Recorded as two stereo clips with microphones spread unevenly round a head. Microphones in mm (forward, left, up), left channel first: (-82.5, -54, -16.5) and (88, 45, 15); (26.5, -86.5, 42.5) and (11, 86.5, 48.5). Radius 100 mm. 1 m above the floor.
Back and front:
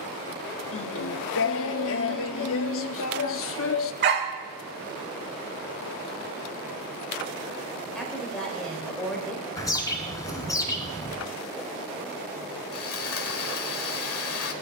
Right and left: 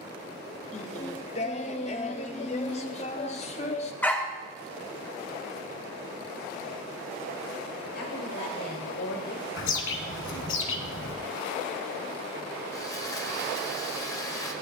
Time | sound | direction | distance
0.7 | singing | 140° right | 0.6 m
4.0 | a dog barking | 5° right | 1.6 m
8.0 | a woman speaking | 65° right | 4.5 m
9.6 | a bird | 70° right | 1.9 m
12.7 | sawing | 160° right | 1.1 m